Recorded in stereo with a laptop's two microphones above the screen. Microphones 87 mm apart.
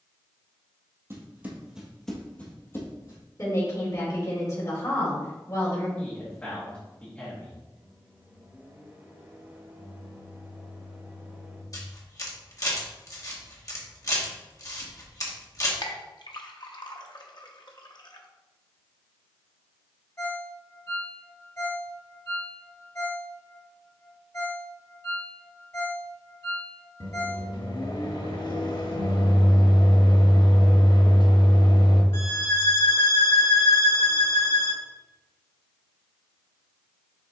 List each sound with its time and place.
1.1 s footsteps: 35° right (ahead or behind), 2 m; by 3.2 s 40° left (ahead or behind), 2.5 m
3.4 s a woman speaking: 40° left (ahead or behind), 3 m
6.0 s a man speaking: 15° left (ahead or behind), 1.5 m
7.8 s a microwave: 20° right (ahead or behind), 2.5 m
11.7 s a camera shutter: 40° left (ahead or behind), 1.2 m
15.8 s a clink: 55° left (ahead or behind), 0.8 m
20.2 s a ringtone: 30° left (ahead or behind), 1.2 m
27.0 s a microwave: 75° left (ahead or behind), 1.2 m
32.1 s a violin: 75° left (ahead or behind), 1.5 m